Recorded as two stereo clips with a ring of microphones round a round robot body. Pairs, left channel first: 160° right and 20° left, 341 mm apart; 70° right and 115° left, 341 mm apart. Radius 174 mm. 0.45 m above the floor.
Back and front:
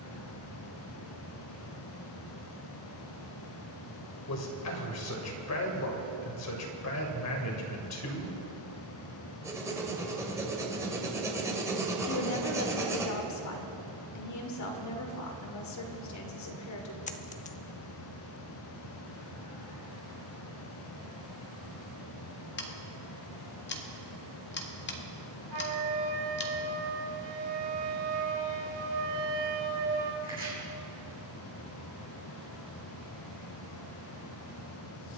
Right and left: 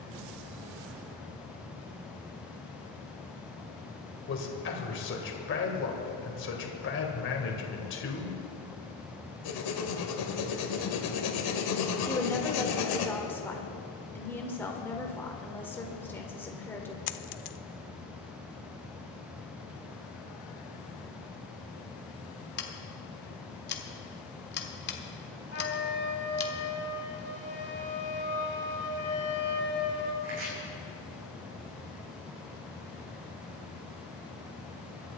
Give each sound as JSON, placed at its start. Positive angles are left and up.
{"t": 4.3, "sound": "a man speaking", "azimuth_deg": -120, "distance_m": 2.5}
{"t": 9.4, "sound": "writing", "azimuth_deg": -60, "distance_m": 1.7}
{"t": 12.1, "sound": "a woman speaking", "azimuth_deg": -150, "distance_m": 1.8}
{"t": 17.1, "sound": "a dropped coin", "azimuth_deg": -90, "distance_m": 0.7}
{"t": 22.6, "sound": "scissors", "azimuth_deg": -115, "distance_m": 1.4}
{"t": 25.5, "sound": "a flute", "azimuth_deg": -10, "distance_m": 4.0}
{"t": 30.2, "sound": "chopping", "azimuth_deg": 100, "distance_m": 4.5}